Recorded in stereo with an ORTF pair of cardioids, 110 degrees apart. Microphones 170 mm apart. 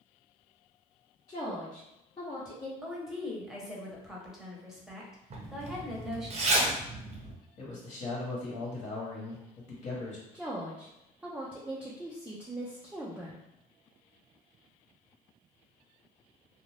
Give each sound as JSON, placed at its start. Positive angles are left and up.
{"t": 1.3, "sound": "a woman speaking", "azimuth_deg": 25, "distance_m": 0.9}
{"t": 2.8, "sound": "a woman speaking", "azimuth_deg": -5, "distance_m": 1.0}
{"t": 5.3, "sound": "a zipper", "azimuth_deg": -45, "distance_m": 0.8}
{"t": 7.6, "sound": "a man speaking", "azimuth_deg": 50, "distance_m": 1.1}
{"t": 10.3, "sound": "a woman speaking", "azimuth_deg": -10, "distance_m": 0.5}